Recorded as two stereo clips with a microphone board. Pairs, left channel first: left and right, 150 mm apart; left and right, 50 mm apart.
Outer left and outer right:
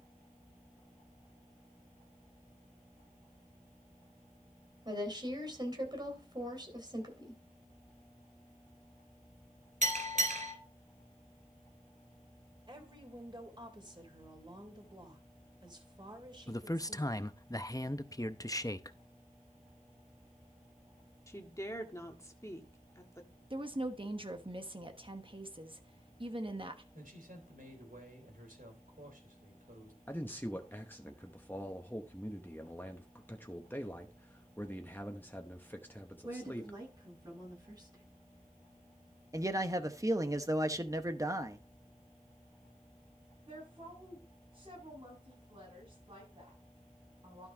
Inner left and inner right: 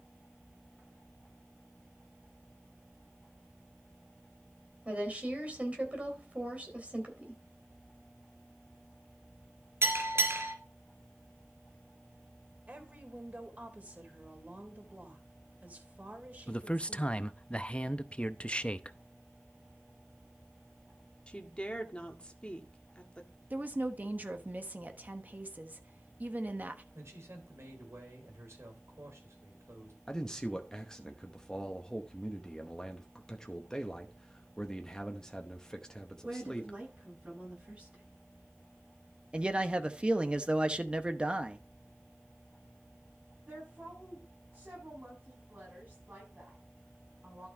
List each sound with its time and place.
4.8 s a woman speaking: 30° right (ahead or behind), 3.5 m
9.8 s a bell: 55° right (ahead or behind), 3 m
12.7 s a woman speaking: 35° right (ahead or behind), 2.5 m
16.5 s a man speaking: 25° left (ahead or behind), 0.5 m
21.3 s a woman speaking: 20° left (ahead or behind), 1.5 m
23.5 s a woman speaking: 35° right (ahead or behind), 1.1 m
26.9 s a man speaking: 70° right (ahead or behind), 3.5 m
30.1 s a man speaking: 15° left (ahead or behind), 0.8 m
36.2 s a woman speaking: 25° right (ahead or behind), 9 m
39.3 s a man speaking: 20° right (ahead or behind), 0.8 m
43.5 s a woman speaking: 35° right (ahead or behind), 7 m